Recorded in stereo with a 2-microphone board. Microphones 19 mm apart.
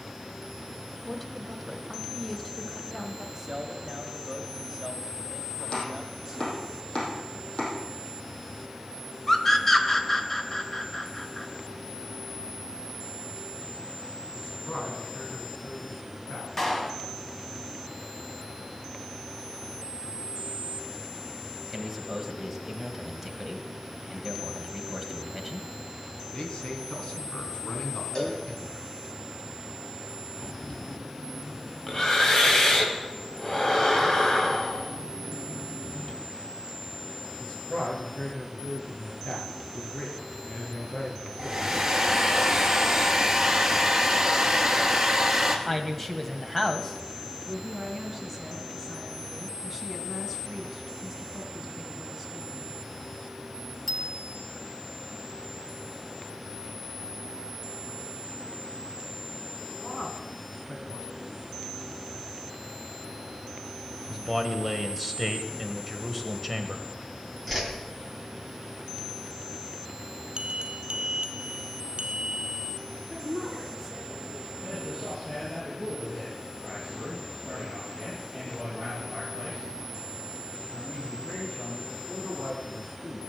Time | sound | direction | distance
1.1 | a woman speaking | 5° left (ahead or behind) | 1.0 m
3.4 | a man speaking | 25° right (ahead or behind) | 1.6 m
5.6 | chopping | 45° left (ahead or behind) | 5 m
9.3 | a scream | 15° left (ahead or behind) | 1.0 m
14.3 | a man speaking | 45° left (ahead or behind) | 3.5 m
16.6 | a clap | 20° left (ahead or behind) | 1.5 m
21.7 | a man speaking | 5° right (ahead or behind) | 1.6 m
26.3 | a man speaking | 50° left (ahead or behind) | 2.5 m
28.1 | a cowbell | 40° left (ahead or behind) | 2.5 m
30.4 | breathing | 30° left (ahead or behind) | 1.9 m
37.4 | a man speaking | 70° left (ahead or behind) | 4 m
41.4 | a hair dryer | 20° right (ahead or behind) | 1.8 m
45.7 | a woman speaking | 10° left (ahead or behind) | 1.2 m
47.5 | a woman speaking | 5° left (ahead or behind) | 2.5 m
53.9 | a bicycle bell | 20° left (ahead or behind) | 2.5 m
59.6 | a man speaking | 50° left (ahead or behind) | 3.5 m
64.1 | a man speaking | centre (ahead or behind) | 1.3 m
67.5 | a whoosh | 5° left (ahead or behind) | 3 m
70.4 | a bell | 75° right (ahead or behind) | 1.2 m
73.1 | a woman speaking | centre (ahead or behind) | 3.5 m
74.6 | a man speaking | 25° left (ahead or behind) | 5.5 m
80.7 | a man speaking | 70° left (ahead or behind) | 3.5 m